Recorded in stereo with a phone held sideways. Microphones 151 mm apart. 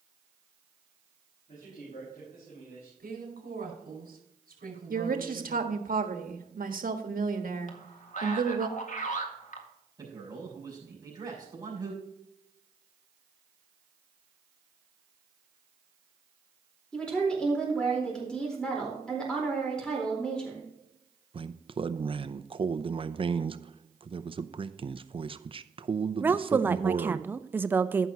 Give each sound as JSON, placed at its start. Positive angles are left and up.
{"t": 1.5, "sound": "a man speaking", "side_deg": 70, "distance_m": 5.5}
{"t": 3.0, "sound": "a woman speaking", "side_deg": -70, "distance_m": 4.5}
{"t": 4.9, "sound": "a woman speaking", "side_deg": -70, "distance_m": 1.4}
{"t": 7.7, "sound": "a man speaking", "side_deg": 55, "distance_m": 1.8}
{"t": 10.0, "sound": "a man speaking", "side_deg": -25, "distance_m": 5.5}
{"t": 16.9, "sound": "a woman speaking", "side_deg": 5, "distance_m": 4.0}
{"t": 21.3, "sound": "a man speaking", "side_deg": -35, "distance_m": 0.6}
{"t": 26.2, "sound": "a woman speaking", "side_deg": -15, "distance_m": 0.5}